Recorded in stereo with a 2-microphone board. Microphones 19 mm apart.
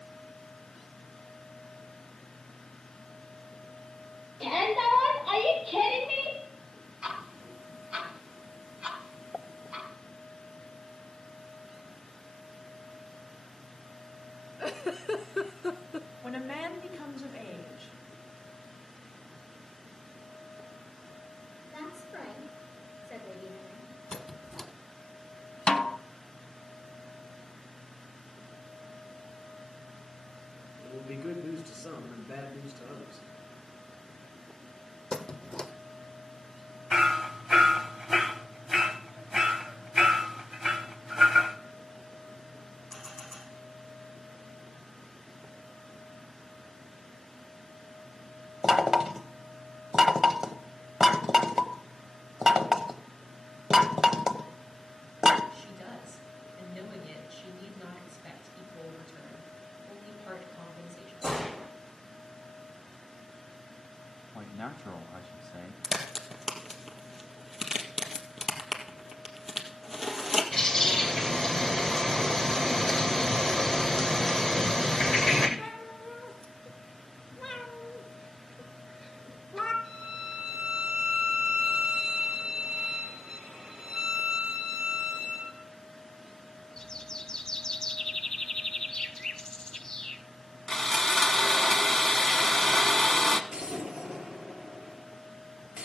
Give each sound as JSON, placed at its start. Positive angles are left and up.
{"t": 4.4, "sound": "a shout", "side_deg": 0, "distance_m": 8.0}
{"t": 7.0, "sound": "ticking", "side_deg": -65, "distance_m": 3.0}
{"t": 9.3, "sound": "a pop", "side_deg": -5, "distance_m": 0.6}
{"t": 14.6, "sound": "a giggle", "side_deg": 5, "distance_m": 0.9}
{"t": 16.2, "sound": "a woman speaking", "side_deg": 10, "distance_m": 2.0}
{"t": 21.7, "sound": "a woman speaking", "side_deg": 10, "distance_m": 6.0}
{"t": 24.1, "sound": "a squeak", "side_deg": 20, "distance_m": 1.2}
{"t": 25.7, "sound": "a snare drum", "side_deg": 65, "distance_m": 0.5}
{"t": 30.8, "sound": "a man speaking", "side_deg": -20, "distance_m": 3.0}
{"t": 35.1, "sound": "a squeak", "side_deg": 55, "distance_m": 1.0}
{"t": 36.9, "sound": "hammering", "side_deg": -35, "distance_m": 0.7}
{"t": 42.9, "sound": "a camera shutter", "side_deg": 20, "distance_m": 7.0}
{"t": 48.6, "sound": "knocking", "side_deg": -20, "distance_m": 0.8}
{"t": 55.5, "sound": "a woman speaking", "side_deg": 15, "distance_m": 5.5}
{"t": 61.2, "sound": "a gunshot", "side_deg": 25, "distance_m": 9.0}
{"t": 64.3, "sound": "a man speaking", "side_deg": 30, "distance_m": 1.1}
{"t": 65.8, "sound": "a crack", "side_deg": -15, "distance_m": 1.8}
{"t": 70.5, "sound": "a bird", "side_deg": 25, "distance_m": 2.5}
{"t": 75.6, "sound": "a cat meowing", "side_deg": 30, "distance_m": 1.9}
{"t": 79.8, "sound": "a violin", "side_deg": -30, "distance_m": 6.5}
{"t": 86.8, "sound": "a bird", "side_deg": 45, "distance_m": 0.6}
{"t": 90.7, "sound": "sawing", "side_deg": 25, "distance_m": 1.2}
{"t": 93.5, "sound": "an explosion", "side_deg": -90, "distance_m": 1.5}